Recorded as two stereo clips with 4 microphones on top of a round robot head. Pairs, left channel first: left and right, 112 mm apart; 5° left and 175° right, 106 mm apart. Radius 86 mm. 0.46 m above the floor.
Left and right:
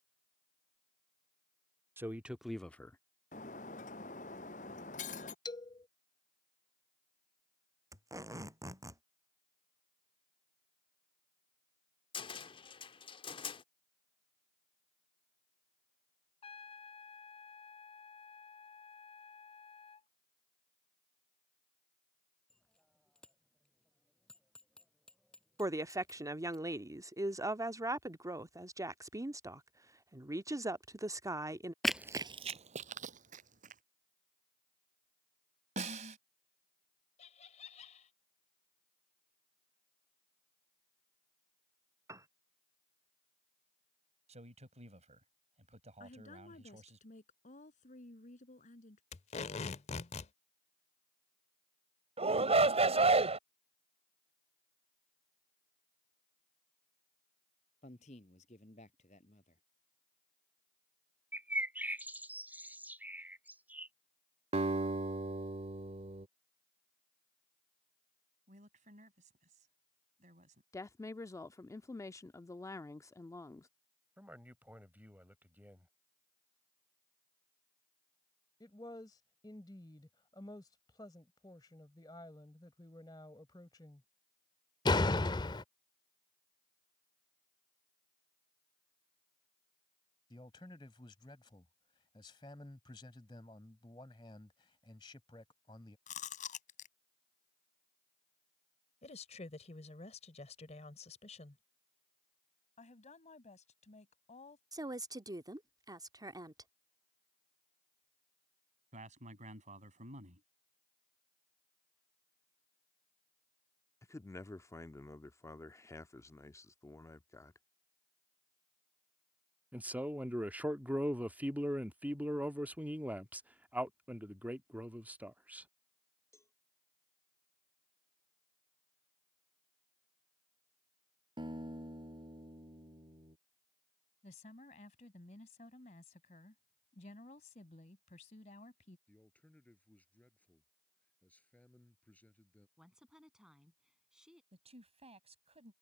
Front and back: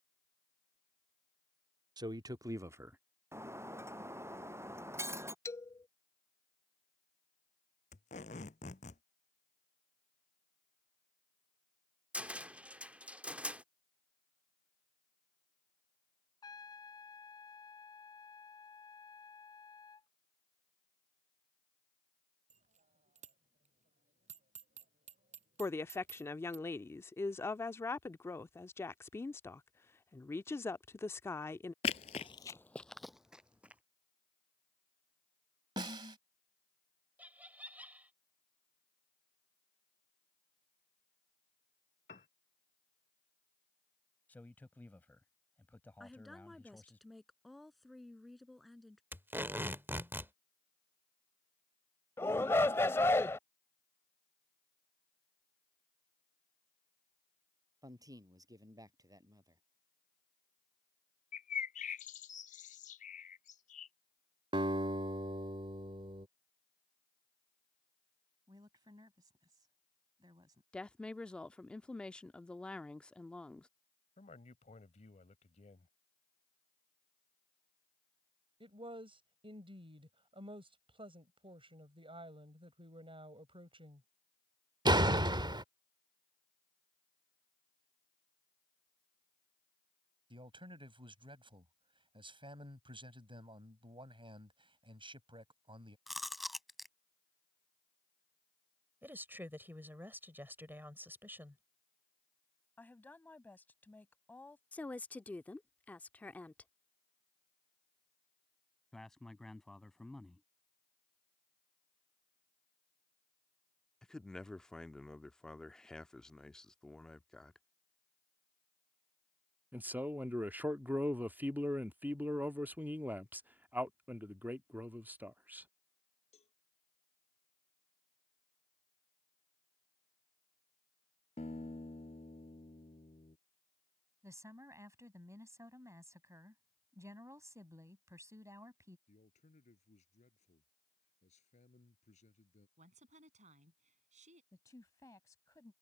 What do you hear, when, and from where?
2.0 s a man speaking: 150° right; by 3.0 s 130° left
3.3 s breaking glass: 120° left
5.5 s a man speaking: 55° left
7.9 s tape being pulled: 30° right
12.1 s a cupboard door: 110° left
16.4 s a trumpet: 55° left
22.5 s a bicycle bell: 175° left
25.6 s a woman speaking: 50° right
31.8 s running footsteps: 5° left; by 33.8 s 95° right
35.8 s a snare drum: 120° right
37.2 s laughter: 110° left
42.1 s a piano: 30° right
44.3 s a man speaking: 75° right
46.0 s a woman speaking: 95° left
49.1 s tape being pulled: 110° left
52.2 s a shout: 70° right
57.8 s a man speaking: 125° left
61.3 s a bird: 15° right
64.5 s a guitar: 130° right
68.5 s a woman speaking: 115° right
70.7 s a woman speaking: 75° left
74.2 s a man speaking: 15° right
78.6 s a woman speaking: 150° left
84.8 s a door slam: 140° left
90.3 s a man speaking: 145° left
96.1 s chewing: 95° left
99.0 s a woman speaking: 115° left
102.8 s a woman speaking: 75° left
104.7 s a woman speaking: 65° right
108.9 s a man speaking: 85° right
114.0 s a man speaking: 80° left
119.7 s a man speaking: 140° right
126.3 s a cowbell: 25° left
131.4 s a guitar: 40° right
134.2 s a woman speaking: 120° left
139.1 s a man speaking: 10° left
142.8 s a woman speaking: 175° right
144.5 s a woman speaking: 65° right